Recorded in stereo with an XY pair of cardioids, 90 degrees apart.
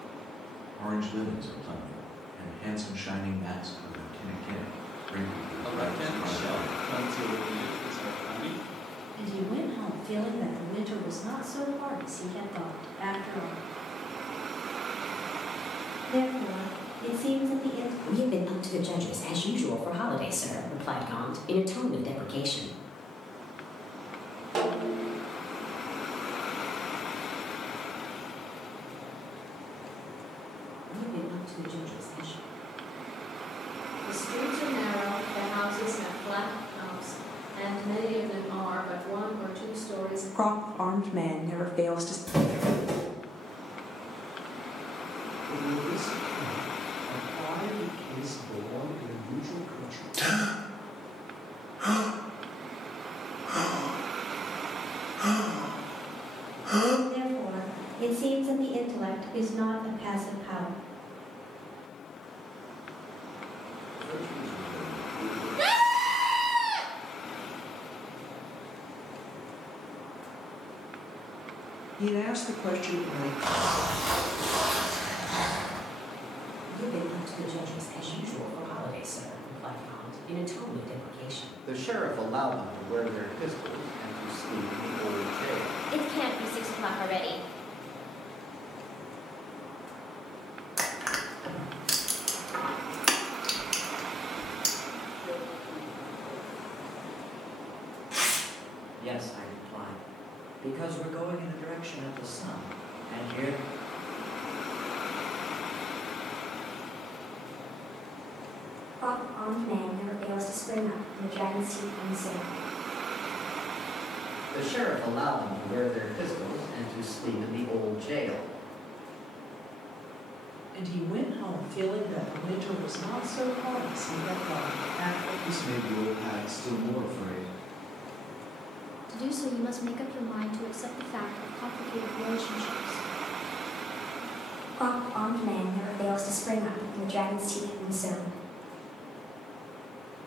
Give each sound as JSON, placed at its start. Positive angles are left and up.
{"t": 0.8, "sound": "a man speaking", "azimuth_deg": -30, "distance_m": 1.5}
{"t": 5.6, "sound": "a man speaking", "azimuth_deg": -10, "distance_m": 0.8}
{"t": 9.2, "sound": "a woman speaking", "azimuth_deg": -30, "distance_m": 1.3}
{"t": 16.1, "sound": "a woman speaking", "azimuth_deg": -45, "distance_m": 0.9}
{"t": 18.1, "sound": "a woman speaking", "azimuth_deg": 50, "distance_m": 0.9}
{"t": 24.6, "sound": "a snare drum", "azimuth_deg": -60, "distance_m": 0.7}
{"t": 30.9, "sound": "a woman speaking", "azimuth_deg": -25, "distance_m": 1.4}
{"t": 34.1, "sound": "a woman speaking", "azimuth_deg": -60, "distance_m": 1.6}
{"t": 40.4, "sound": "a woman speaking", "azimuth_deg": 20, "distance_m": 0.7}
{"t": 42.3, "sound": "crumpling", "azimuth_deg": 0, "distance_m": 1.4}
{"t": 45.5, "sound": "a man speaking", "azimuth_deg": -35, "distance_m": 1.9}
{"t": 50.1, "sound": "a gasp", "azimuth_deg": -10, "distance_m": 0.9}
{"t": 57.1, "sound": "a woman speaking", "azimuth_deg": -55, "distance_m": 1.2}
{"t": 63.9, "sound": "a man speaking", "azimuth_deg": -35, "distance_m": 1.4}
{"t": 65.6, "sound": "a scream", "azimuth_deg": -50, "distance_m": 0.7}
{"t": 72.0, "sound": "a woman speaking", "azimuth_deg": 50, "distance_m": 0.7}
{"t": 73.4, "sound": "a zipper", "azimuth_deg": -25, "distance_m": 1.6}
{"t": 76.7, "sound": "a woman speaking", "azimuth_deg": -60, "distance_m": 1.6}
{"t": 81.7, "sound": "a man speaking", "azimuth_deg": -60, "distance_m": 0.7}
{"t": 85.9, "sound": "a woman speaking", "azimuth_deg": 45, "distance_m": 0.8}
{"t": 90.8, "sound": "crushing", "azimuth_deg": -25, "distance_m": 0.7}
{"t": 95.2, "sound": "tearing paper", "azimuth_deg": -5, "distance_m": 1.0}
{"t": 99.0, "sound": "a man speaking", "azimuth_deg": -50, "distance_m": 1.1}
{"t": 109.0, "sound": "a woman speaking", "azimuth_deg": -60, "distance_m": 1.9}
{"t": 114.5, "sound": "a man speaking", "azimuth_deg": -20, "distance_m": 1.9}
{"t": 120.7, "sound": "a woman speaking", "azimuth_deg": -50, "distance_m": 1.3}
{"t": 125.4, "sound": "a man speaking", "azimuth_deg": -10, "distance_m": 1.9}
{"t": 129.1, "sound": "a woman speaking", "azimuth_deg": 40, "distance_m": 0.7}
{"t": 134.8, "sound": "a woman speaking", "azimuth_deg": -5, "distance_m": 1.4}